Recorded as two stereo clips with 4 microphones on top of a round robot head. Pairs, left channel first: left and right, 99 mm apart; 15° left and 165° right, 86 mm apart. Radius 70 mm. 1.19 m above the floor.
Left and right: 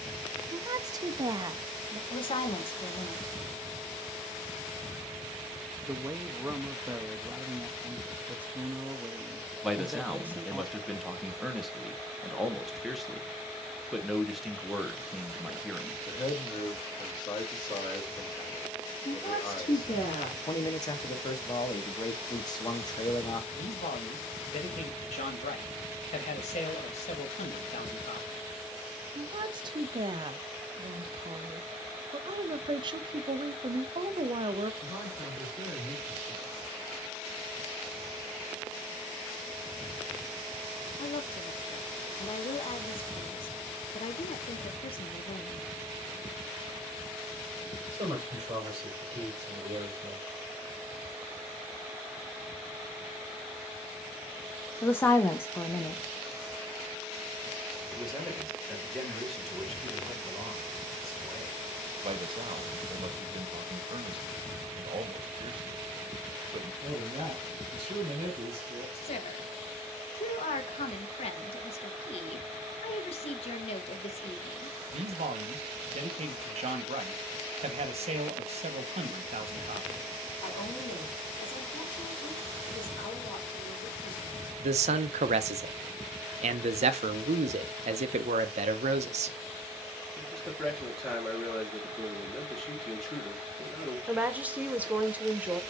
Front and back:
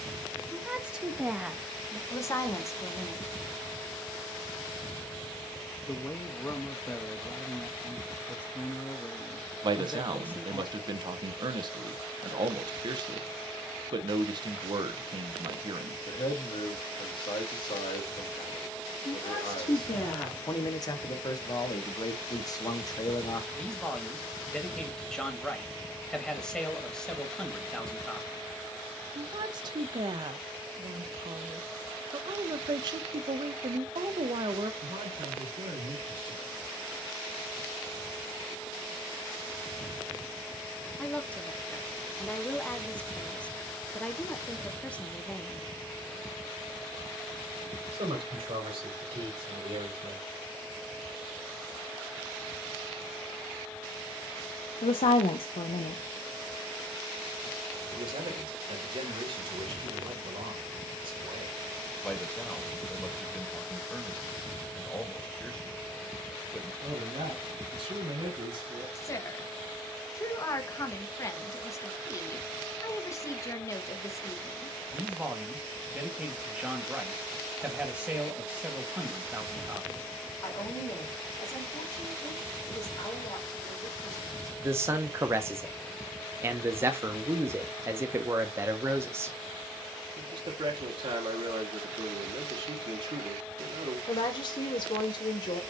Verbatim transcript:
Well, that's too bad. The silence for a minute. The wave rum of bells riding up the funeral waves. By the sound, they must have been talking earnestly and almost fiercely, but no distinct word came to my hearing. The head moved from side to side, thinking. Well, that's too bad. Twenty minutes after the first volley, the great fleet swung trailing off. These volumes, dedicated to John Wright, have had a sale of several hundred thousand copies. Well, that's too bad, mourned Polly. But I'm afraid she'll keep away from me all the while we're... Broadcast is very interesting. I love to lecture, and I will add this praise, but I do not think her personally vain. So much controversy fatigues some of the age, There was silence for a minute. It was evident that the generation to which Peter Wright belonged was away. By the sound, they must have been talking earnestly and almost fiercely. But more than that, Monsieur Menezes here. Sir, through our common friend, Mister P, I have received your note of this evening. These volumes, dedicated to John Wright, have had a sale of several hundred thousand copies. I only know, as unfortunately, it is our lot to know which was yours. The sun caresses it, and the zephyr woos it as if it were a bed of roses. In just a fraction of time, I realized that the building had meant to shoot the intruder. Her Majesty was going to enjoy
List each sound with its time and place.
0.5 s a woman speaking: 90° right, 0.6 m
2.1 s a woman speaking: 65° left, 1.1 m
5.9 s a man speaking: 35° right, 0.6 m
9.6 s a man speaking: straight behind, 0.8 m
16.1 s a man speaking: 45° left, 2 m
19.1 s a woman speaking: 50° left, 2 m
20.5 s a man speaking: 50° left, 1.0 m
23.5 s a man speaking: 95° left, 1.5 m
29.1 s a woman speaking: 130° right, 0.5 m
34.8 s a man speaking: 165° right, 3.5 m
41.0 s a woman speaking: 85° left, 0.6 m
47.9 s a man speaking: 145° right, 3 m
54.8 s a woman speaking: 20° left, 0.5 m
57.9 s a man speaking: straight behind, 1.8 m
62.0 s a man speaking: 65° right, 0.9 m
66.8 s a man speaking: 130° right, 3.5 m
69.0 s a woman speaking: 70° left, 1.1 m
74.9 s a man speaking: 90° right, 1.1 m
80.4 s a woman speaking: 55° left, 2.5 m
84.6 s a man speaking: 100° right, 0.6 m
90.2 s a man speaking: straight behind, 1.4 m
94.1 s a woman speaking: 15° right, 1.0 m